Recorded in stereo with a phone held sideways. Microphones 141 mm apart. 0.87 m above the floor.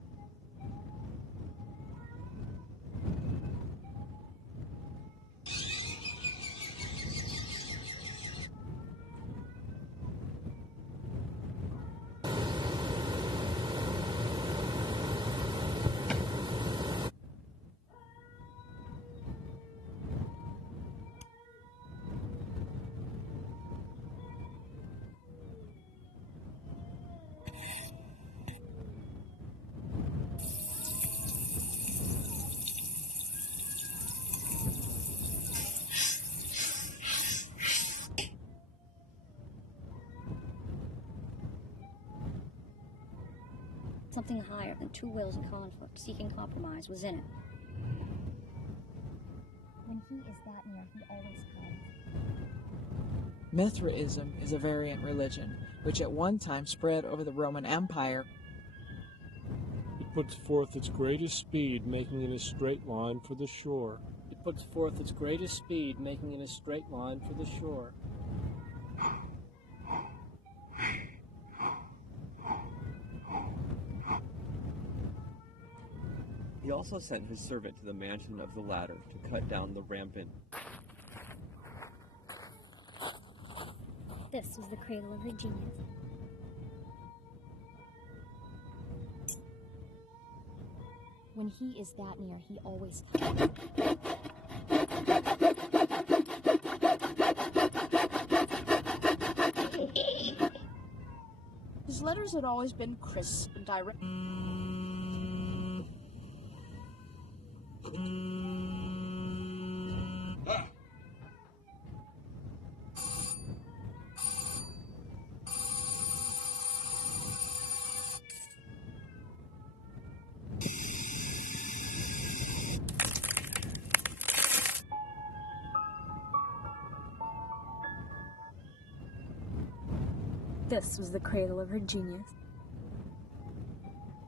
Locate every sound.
5.5 s a bird: 40° left (ahead or behind)
12.2 s a hiss: 35° right (ahead or behind)
16.1 s a thud: 5° left (ahead or behind)
21.2 s hammering: 55° left (ahead or behind)
27.5 s writing: 55° right (ahead or behind)
30.4 s a running tap: 55° right (ahead or behind)
35.5 s a bird: 60° left (ahead or behind)
38.2 s a snare drum: 60° right (ahead or behind)
44.1 s a woman speaking: 55° left (ahead or behind)
47.5 s a whoosh: 70° right (ahead or behind)
49.9 s a woman speaking: 80° left
53.5 s a woman speaking: 40° left (ahead or behind)
60.0 s a man speaking: 45° right (ahead or behind)
64.3 s a man speaking: 40° right (ahead or behind)
69.0 s a whoosh: 80° right
76.6 s a man speaking: 65° right (ahead or behind)
80.5 s footsteps: 10° left (ahead or behind); by 85.3 s 55° left (ahead or behind)
84.3 s a woman speaking: 55° left (ahead or behind)
89.3 s hammering: 65° left (ahead or behind)
91.3 s a woman speaking: 40° right (ahead or behind)
93.1 s sawing: 10° left (ahead or behind)
99.5 s a squeak: 55° left (ahead or behind)
101.9 s a woman speaking: 40° left (ahead or behind)
104.0 s a phone buzzing: 50° left (ahead or behind)
110.5 s a shout: 70° left (ahead or behind)
113.0 s a doorbell: 50° left (ahead or behind)
118.3 s a dropped coin: 80° right
120.6 s a running tap: 65° left (ahead or behind)
122.9 s a crack: 15° right (ahead or behind)
124.9 s a piano: 60° right (ahead or behind)
130.7 s a woman speaking: 25° left (ahead or behind)